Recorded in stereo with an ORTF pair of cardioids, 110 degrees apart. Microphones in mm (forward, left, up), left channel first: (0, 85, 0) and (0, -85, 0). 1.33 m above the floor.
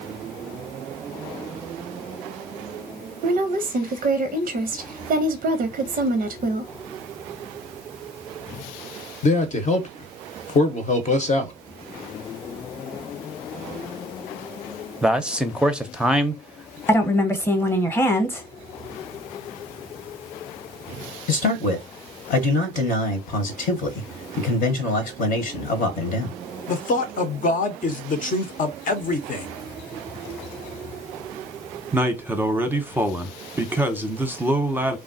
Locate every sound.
3.2 s a woman speaking: 60° right, 0.5 m
9.2 s a man speaking: 45° left, 0.8 m
15.0 s a man speaking: 5° right, 0.6 m
16.9 s a woman speaking: 15° left, 0.9 m
21.3 s a man speaking: 60° left, 0.9 m
26.7 s a man speaking: 55° left, 0.7 m
31.9 s a man speaking: 10° right, 0.7 m